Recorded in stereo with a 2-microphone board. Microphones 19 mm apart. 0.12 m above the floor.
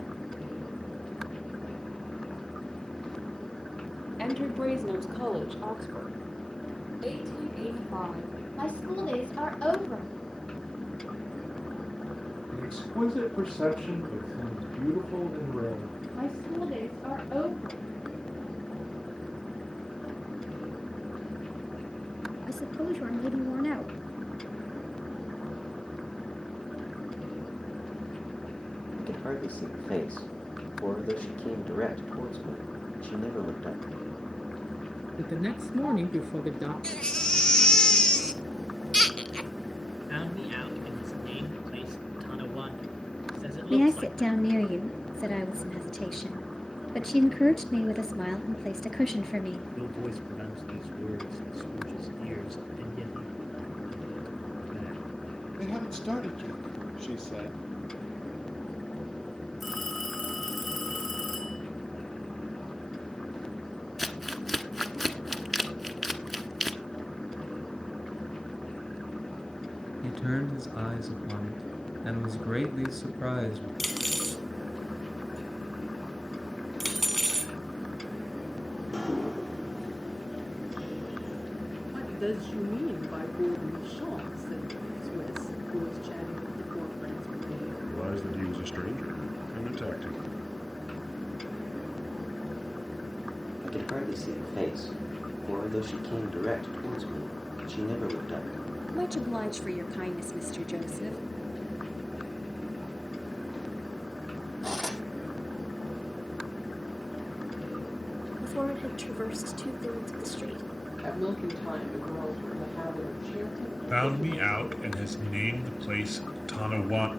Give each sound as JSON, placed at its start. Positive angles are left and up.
{"t": 4.2, "sound": "a woman speaking", "side_deg": 35, "distance_m": 3.0}
{"t": 8.6, "sound": "a woman speaking", "side_deg": 75, "distance_m": 5.0}
{"t": 12.5, "sound": "a man speaking", "side_deg": 40, "distance_m": 3.5}
{"t": 16.1, "sound": "a woman speaking", "side_deg": 40, "distance_m": 9.5}
{"t": 22.5, "sound": "a woman speaking", "side_deg": 20, "distance_m": 1.2}
{"t": 29.0, "sound": "a man speaking", "side_deg": 75, "distance_m": 3.5}
{"t": 35.2, "sound": "a woman speaking", "side_deg": -20, "distance_m": 2.0}
{"t": 36.8, "sound": "a baby crying", "side_deg": 45, "distance_m": 0.5}
{"t": 40.1, "sound": "a man speaking", "side_deg": -10, "distance_m": 1.3}
{"t": 43.7, "sound": "a woman speaking", "side_deg": 25, "distance_m": 1.7}
{"t": 49.8, "sound": "a man speaking", "side_deg": 25, "distance_m": 2.5}
{"t": 55.6, "sound": "a man speaking", "side_deg": 30, "distance_m": 2.5}
{"t": 59.6, "sound": "a phone ringing", "side_deg": 5, "distance_m": 6.0}
{"t": 64.0, "sound": "crumpling", "side_deg": 10, "distance_m": 1.2}
{"t": 70.0, "sound": "a man speaking", "side_deg": -10, "distance_m": 1.6}
{"t": 73.8, "sound": "cutlery clinking", "side_deg": -15, "distance_m": 1.7}
{"t": 78.8, "sound": "dripping", "side_deg": 25, "distance_m": 3.5}
{"t": 81.9, "sound": "a woman speaking", "side_deg": 10, "distance_m": 1.3}
{"t": 87.8, "sound": "a man speaking", "side_deg": -20, "distance_m": 1.2}
{"t": 93.6, "sound": "a man speaking", "side_deg": 35, "distance_m": 4.5}
{"t": 98.9, "sound": "a woman speaking", "side_deg": 20, "distance_m": 1.7}
{"t": 104.6, "sound": "cutlery clinking", "side_deg": 20, "distance_m": 2.5}
{"t": 108.4, "sound": "a woman speaking", "side_deg": 10, "distance_m": 1.6}
{"t": 111.0, "sound": "a woman speaking", "side_deg": 35, "distance_m": 6.5}
{"t": 113.9, "sound": "a man speaking", "side_deg": -10, "distance_m": 1.9}